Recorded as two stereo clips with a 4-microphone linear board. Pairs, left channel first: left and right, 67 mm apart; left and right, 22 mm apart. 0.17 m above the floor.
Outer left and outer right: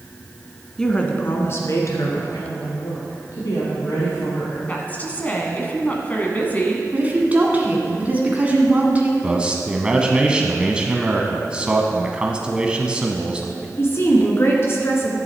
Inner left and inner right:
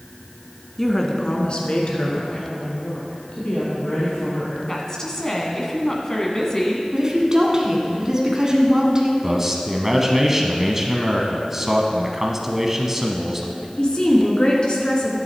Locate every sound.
0.8 s a woman speaking: 10° left (ahead or behind), 1.4 m; by 4.6 s 70° left (ahead or behind), 5.5 m
4.7 s a woman speaking: 25° left (ahead or behind), 1.7 m
6.9 s a woman speaking: 25° right (ahead or behind), 1.9 m
9.2 s a man speaking: 15° right (ahead or behind), 1.0 m
13.8 s a woman speaking: 40° left (ahead or behind), 2 m